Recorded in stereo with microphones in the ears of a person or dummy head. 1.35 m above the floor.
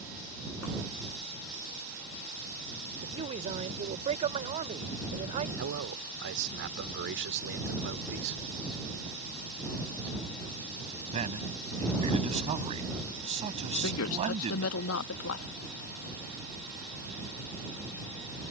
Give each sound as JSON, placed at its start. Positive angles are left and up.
{"t": 3.0, "sound": "a man speaking", "side_deg": -35}
{"t": 5.6, "sound": "a man speaking", "side_deg": -60}
{"t": 11.1, "sound": "a man speaking", "side_deg": -35}
{"t": 13.7, "sound": "a woman speaking", "side_deg": 80}